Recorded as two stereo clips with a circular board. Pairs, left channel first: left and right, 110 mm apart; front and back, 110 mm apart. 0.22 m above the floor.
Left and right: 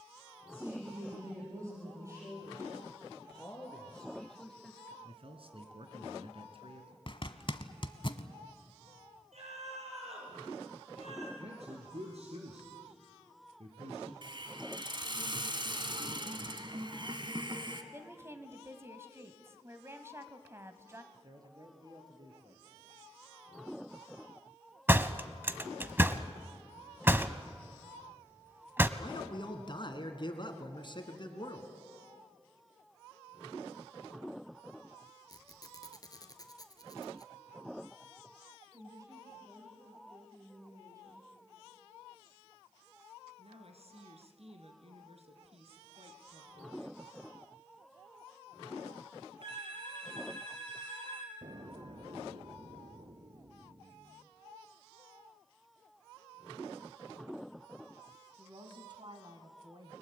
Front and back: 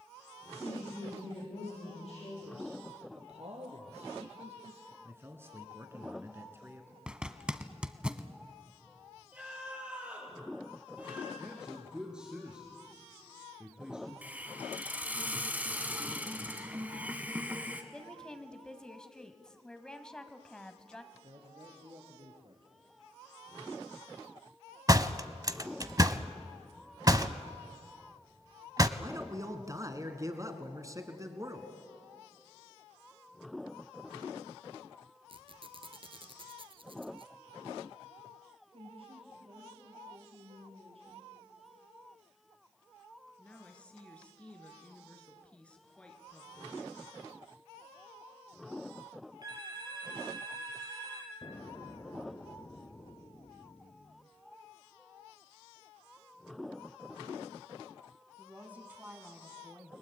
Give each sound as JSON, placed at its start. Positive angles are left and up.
{"t": 0.5, "sound": "a woman speaking", "azimuth_deg": -25, "distance_m": 8.5}
{"t": 3.1, "sound": "a man speaking", "azimuth_deg": 175, "distance_m": 3.5}
{"t": 5.0, "sound": "a man speaking", "azimuth_deg": -115, "distance_m": 3.0}
{"t": 7.1, "sound": "a zipper", "azimuth_deg": 100, "distance_m": 1.1}
{"t": 9.3, "sound": "a scream", "azimuth_deg": -100, "distance_m": 8.5}
{"t": 11.4, "sound": "a man speaking", "azimuth_deg": -95, "distance_m": 3.5}
{"t": 14.2, "sound": "a hiss", "azimuth_deg": -110, "distance_m": 1.8}
{"t": 17.9, "sound": "a woman speaking", "azimuth_deg": -70, "distance_m": 1.5}
{"t": 21.1, "sound": "a man speaking", "azimuth_deg": -140, "distance_m": 4.0}
{"t": 24.9, "sound": "a door slam", "azimuth_deg": -150, "distance_m": 0.8}
{"t": 29.0, "sound": "a man speaking", "azimuth_deg": 125, "distance_m": 2.0}
{"t": 35.3, "sound": "a squeak", "azimuth_deg": 145, "distance_m": 1.8}
{"t": 38.7, "sound": "a woman speaking", "azimuth_deg": -150, "distance_m": 5.0}
{"t": 43.4, "sound": "a woman speaking", "azimuth_deg": -80, "distance_m": 3.0}
{"t": 49.4, "sound": "a phone ringing", "azimuth_deg": -125, "distance_m": 4.0}
{"t": 51.4, "sound": "an explosion", "azimuth_deg": -55, "distance_m": 1.0}
{"t": 58.4, "sound": "a woman speaking", "azimuth_deg": -110, "distance_m": 2.0}